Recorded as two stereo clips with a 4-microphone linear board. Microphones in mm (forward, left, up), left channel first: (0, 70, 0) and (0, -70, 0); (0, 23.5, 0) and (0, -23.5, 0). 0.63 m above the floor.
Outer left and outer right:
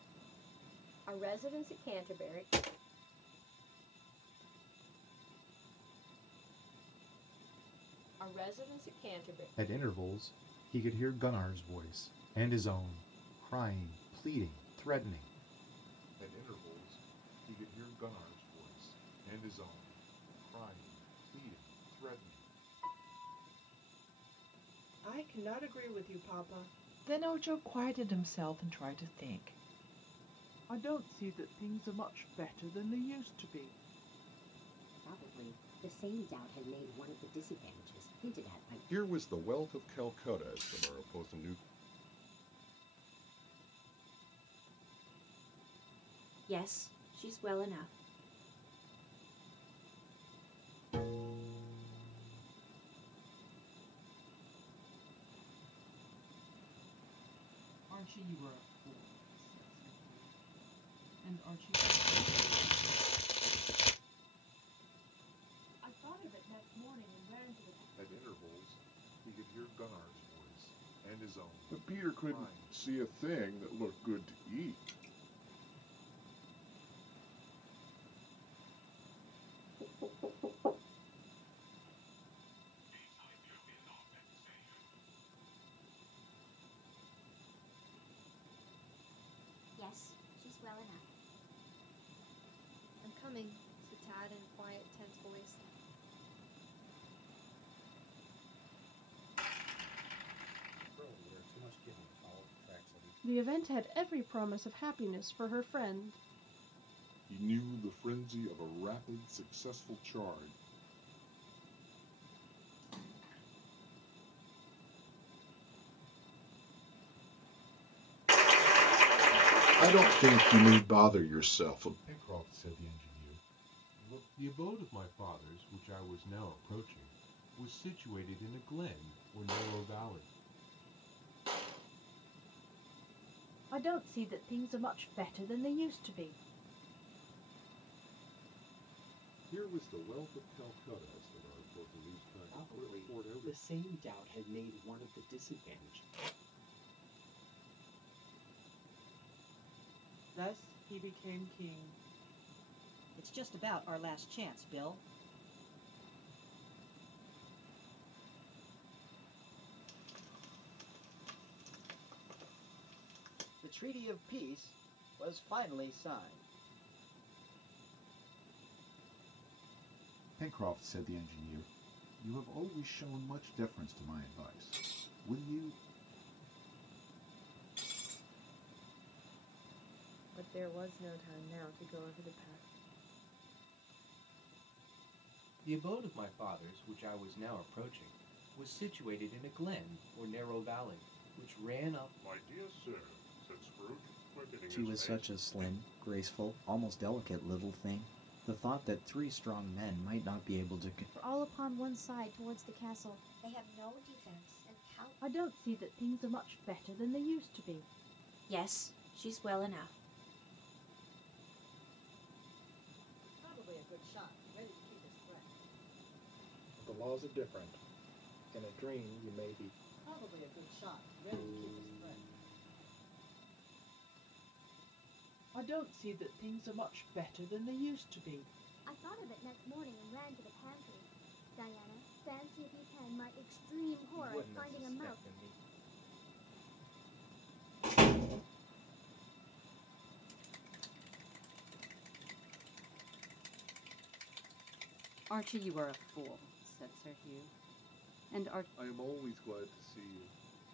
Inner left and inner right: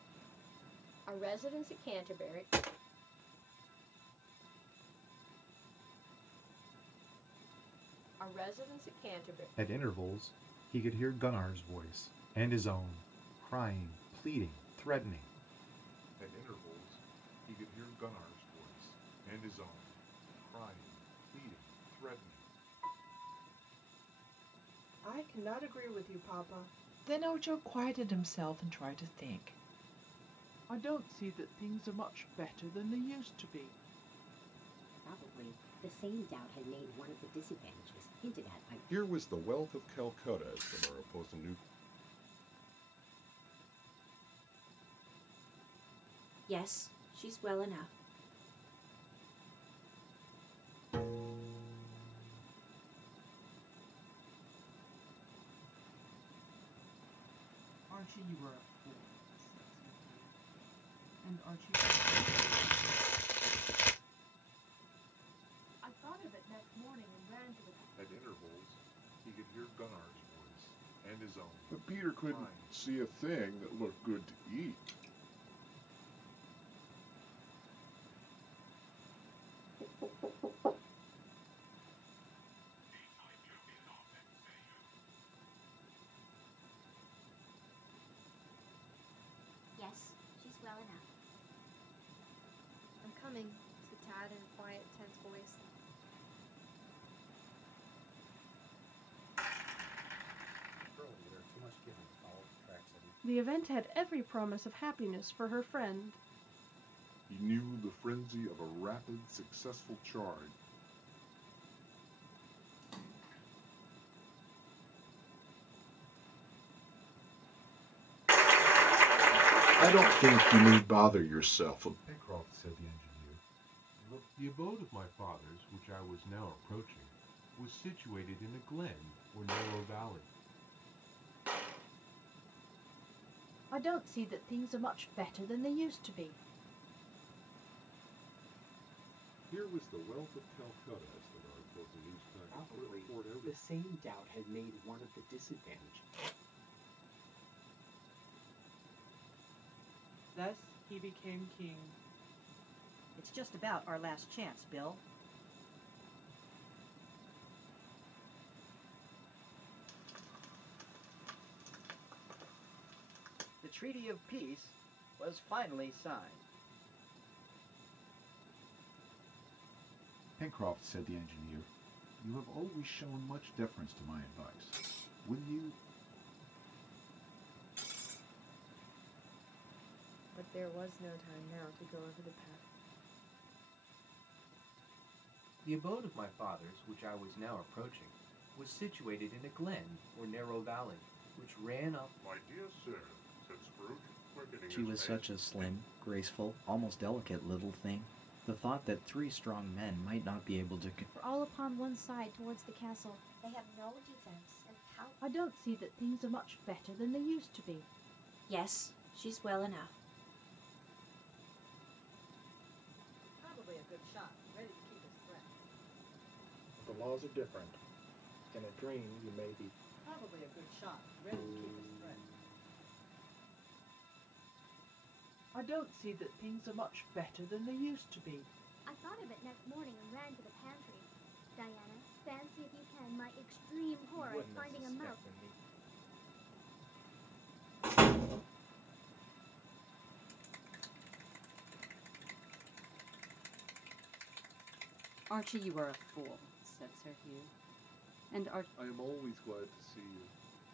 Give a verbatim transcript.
Our residents at Canterbury Our residents at Canterbury At intervals, he could hear Gunnar's voice, and his own, crying, pleading, threatening. At intervals, he could hear Gunnar's voice, and his own, crying, pleading, threatening. I cannot agree with you, Papa. Then Ojo quieted himself and tried to think. I don't see that things are much better than they used to be. Probably the same doubt had made one of the disadvantages hinted at by... Here was the wealth of Calcutta, as the Mariposa knew. Yes, she's well enough. Archie, you were a fool, said Cynthia. And Archie... I thought of it next morning and ran to the... At intervals, he could hear Gunnar's voice, and his own. But Peter couldn't crying. see a thing that looked good to eat. Yes, she's well enough. I'm coming, said Tad in a quiet, tense voice. Too much giving to follow the tracks of... The event had every promise of happiness for her friend. He knew the frenzy of a rapid, successful charge. I don't think you need bother yourself. Haycroft, said the engineer. Look, the abode of my father's, which I was now approaching, was situated in a glen or narrow valley. I don't see that things are much better than they used to be. Here was the wealth of Calcutta, as the Mariposa newspaper poured out. The same doubt had made one of the disadvantages. Thus he became king. It's just about our last chance, Bill. The Treaty of Peace was finally signed. Pencroft, said the engineer, you have always shown much deference to my advice. Will you... But there was no time now to go over the path. The abode of my father's, which I was now approaching, was situated in a glen or narrow valley, which ran up... My dear sir, said Scrooge, quickening She was face. Such a slim, graceful, almost delicate little thing. The thought that three strong men might not be able to... We're all upon one side towards the castle. They have no defense and count... I don't see that things are much better than they used to be. Yes, she's well enough. Probably a good shot, ready to keep his threat. But the laws are different. In a dream, you may be... Probably a good shot, ready to keep his threat. I don't see that things are much better than they used to be. I thought of it next morning and ran to the pantry. Diana, fancy if you can my extreme horror at finding a mouse. Me. Archie, you are a fool, said Sir Hugh. And Archie... I am always glad to see you.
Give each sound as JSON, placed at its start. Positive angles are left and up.
{"t": 1.1, "sound": "a woman speaking", "side_deg": -15, "distance_m": 0.9}
{"t": 2.5, "sound": "a gunshot", "side_deg": -50, "distance_m": 0.8}
{"t": 8.2, "sound": "a woman speaking", "side_deg": -45, "distance_m": 1.4}
{"t": 9.6, "sound": "a man speaking", "side_deg": 30, "distance_m": 0.7}
{"t": 16.2, "sound": "a man speaking", "side_deg": -35, "distance_m": 0.9}
{"t": 22.8, "sound": "a piano", "side_deg": -5, "distance_m": 0.6}
{"t": 25.0, "sound": "a woman speaking", "side_deg": -60, "distance_m": 1.8}
{"t": 27.1, "sound": "a woman speaking", "side_deg": -10, "distance_m": 0.7}
{"t": 30.7, "sound": "a woman speaking", "side_deg": 15, "distance_m": 0.5}
{"t": 35.0, "sound": "a woman speaking", "side_deg": 25, "distance_m": 0.5}
{"t": 38.9, "sound": "a man speaking", "side_deg": 5, "distance_m": 0.5}
{"t": 40.6, "sound": "a camera shutter", "side_deg": -55, "distance_m": 1.4}
{"t": 46.5, "sound": "a woman speaking", "side_deg": -10, "distance_m": 1.0}
{"t": 50.9, "sound": "a piano", "side_deg": -60, "distance_m": 2.5}
{"t": 57.9, "sound": "a woman speaking", "side_deg": -75, "distance_m": 2.5}
{"t": 61.7, "sound": "crumpling", "side_deg": 45, "distance_m": 0.6}
{"t": 65.8, "sound": "a woman speaking", "side_deg": -55, "distance_m": 2.0}
{"t": 68.0, "sound": "a man speaking", "side_deg": -30, "distance_m": 1.4}
{"t": 71.7, "sound": "a man speaking", "side_deg": -5, "distance_m": 0.6}
{"t": 74.9, "sound": "dripping", "side_deg": 5, "distance_m": 1.2}
{"t": 79.8, "sound": "knocking", "side_deg": -50, "distance_m": 1.4}
{"t": 82.9, "sound": "whispering", "side_deg": -40, "distance_m": 0.9}
{"t": 89.8, "sound": "a woman speaking", "side_deg": 20, "distance_m": 1.3}
{"t": 93.0, "sound": "a woman speaking", "side_deg": -35, "distance_m": 0.9}
{"t": 99.4, "sound": "a rattle", "side_deg": -80, "distance_m": 2.0}
{"t": 101.0, "sound": "a man speaking", "side_deg": -75, "distance_m": 2.0}
{"t": 103.2, "sound": "a woman speaking", "side_deg": -30, "distance_m": 0.6}
{"t": 107.3, "sound": "a man speaking", "side_deg": -55, "distance_m": 1.0}
{"t": 112.8, "sound": "a splash", "side_deg": -10, "distance_m": 1.1}
{"t": 118.3, "sound": "a clap", "side_deg": -60, "distance_m": 1.9}
{"t": 119.8, "sound": "a man speaking", "side_deg": -40, "distance_m": 1.0}
{"t": 122.0, "sound": "a man speaking", "side_deg": -70, "distance_m": 2.5}
{"t": 124.4, "sound": "a man speaking", "side_deg": 35, "distance_m": 1.1}
{"t": 129.5, "sound": "a gunshot", "side_deg": -40, "distance_m": 0.8}
{"t": 133.7, "sound": "a woman speaking", "side_deg": -15, "distance_m": 1.2}
{"t": 139.5, "sound": "a man speaking", "side_deg": 25, "distance_m": 1.1}
{"t": 142.5, "sound": "a woman speaking", "side_deg": -70, "distance_m": 1.7}
{"t": 146.1, "sound": "tape being pulled", "side_deg": 0, "distance_m": 1.0}
{"t": 150.3, "sound": "a woman speaking", "side_deg": -25, "distance_m": 1.6}
{"t": 153.2, "sound": "a man speaking", "side_deg": -45, "distance_m": 0.8}
{"t": 159.9, "sound": "frying", "side_deg": -55, "distance_m": 1.2}
{"t": 163.6, "sound": "a man speaking", "side_deg": -35, "distance_m": 0.8}
{"t": 170.4, "sound": "a man speaking", "side_deg": -25, "distance_m": 1.0}
{"t": 174.7, "sound": "cutlery clinking", "side_deg": -75, "distance_m": 2.0}
{"t": 180.3, "sound": "a woman speaking", "side_deg": -10, "distance_m": 0.5}
{"t": 185.7, "sound": "a man speaking", "side_deg": -50, "distance_m": 1.4}
{"t": 192.2, "sound": "a man speaking", "side_deg": -45, "distance_m": 1.6}
{"t": 194.7, "sound": "a man speaking", "side_deg": -25, "distance_m": 0.7}
{"t": 201.2, "sound": "a woman speaking", "side_deg": -20, "distance_m": 0.6}
{"t": 203.4, "sound": "a woman speaking", "side_deg": -70, "distance_m": 2.5}
{"t": 205.2, "sound": "a woman speaking", "side_deg": -10, "distance_m": 0.6}
{"t": 208.5, "sound": "a woman speaking", "side_deg": 0, "distance_m": 1.3}
{"t": 213.2, "sound": "a man speaking", "side_deg": -40, "distance_m": 1.5}
{"t": 216.8, "sound": "a man speaking", "side_deg": -25, "distance_m": 1.4}
{"t": 219.8, "sound": "a man speaking", "side_deg": -35, "distance_m": 1.7}
{"t": 221.3, "sound": "a piano", "side_deg": -35, "distance_m": 1.1}
{"t": 225.5, "sound": "a woman speaking", "side_deg": -55, "distance_m": 1.6}
{"t": 228.9, "sound": "a woman speaking", "side_deg": 25, "distance_m": 0.6}
{"t": 234.2, "sound": "a man speaking", "side_deg": -5, "distance_m": 0.6}
{"t": 237.8, "sound": "a door slam", "side_deg": -60, "distance_m": 1.3}
{"t": 240.3, "sound": "a finger snap", "side_deg": -65, "distance_m": 2.5}
{"t": 245.3, "sound": "a woman speaking", "side_deg": 10, "distance_m": 0.6}
{"t": 248.8, "sound": "a man speaking", "side_deg": 5, "distance_m": 0.7}